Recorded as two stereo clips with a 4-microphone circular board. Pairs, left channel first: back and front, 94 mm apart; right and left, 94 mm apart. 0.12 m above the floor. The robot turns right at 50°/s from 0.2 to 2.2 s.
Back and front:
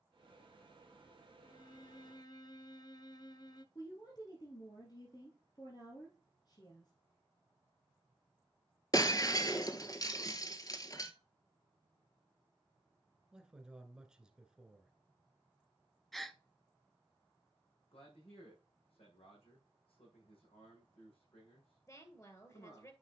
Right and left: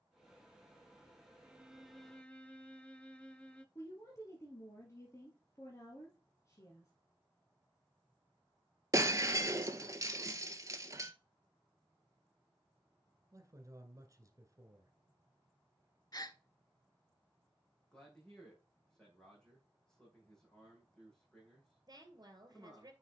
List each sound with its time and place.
1.4 s a violin: 155° left, 0.6 m; by 3.6 s 165° right, 0.6 m
3.8 s a woman speaking: 145° right, 2.5 m
8.9 s breaking glass: 140° left, 0.8 m
13.3 s a man speaking: 80° left, 1.6 m
16.1 s a gasp: 90° right, 0.7 m
17.9 s a man speaking: 175° right, 5.5 m
21.9 s a woman speaking: 130° left, 2 m